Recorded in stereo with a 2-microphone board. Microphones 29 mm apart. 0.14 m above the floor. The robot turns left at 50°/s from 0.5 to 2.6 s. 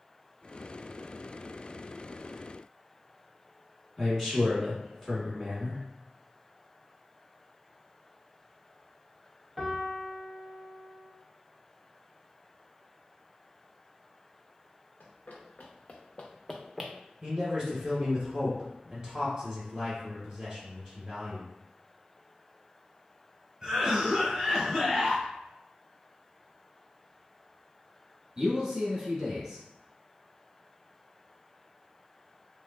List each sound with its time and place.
4.0 s a man speaking: 10° left (ahead or behind), 1.3 m
9.6 s a piano: 10° right (ahead or behind), 0.7 m
15.0 s running footsteps: 80° left, 1.1 m; by 16.9 s 10° right (ahead or behind), 0.7 m
17.2 s a man speaking: 20° right (ahead or behind), 1.3 m
23.6 s a cough: 20° right (ahead or behind), 1.8 m
28.4 s a man speaking: 25° right (ahead or behind), 1.1 m